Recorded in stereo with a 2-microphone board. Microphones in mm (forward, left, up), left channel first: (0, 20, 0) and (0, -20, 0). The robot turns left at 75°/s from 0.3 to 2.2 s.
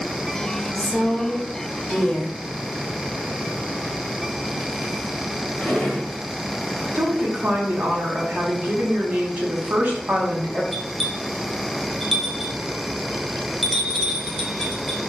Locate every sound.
0.7 s a woman speaking: 160° left, 1.1 m; by 2.4 s 50° left, 1.1 m
5.6 s a drawer: 40° left (ahead or behind), 1.1 m
7.0 s a woman speaking: 45° right (ahead or behind), 0.7 m
10.7 s a bell: centre (ahead or behind), 0.5 m